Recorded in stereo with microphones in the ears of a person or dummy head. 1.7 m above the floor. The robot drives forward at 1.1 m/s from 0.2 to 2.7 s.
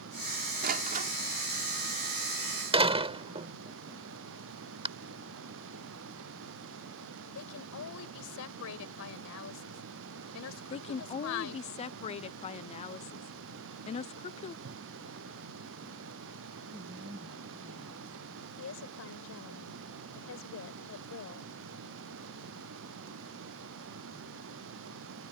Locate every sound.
0.6 s a door slam: 50° right (ahead or behind); by 4.9 s 30° right (ahead or behind)
7.3 s a woman speaking: 85° left
10.7 s a woman speaking: 35° left (ahead or behind)
14.7 s breathing: 60° right (ahead or behind)
16.7 s a woman speaking: 25° right (ahead or behind)
18.6 s a woman speaking: 80° left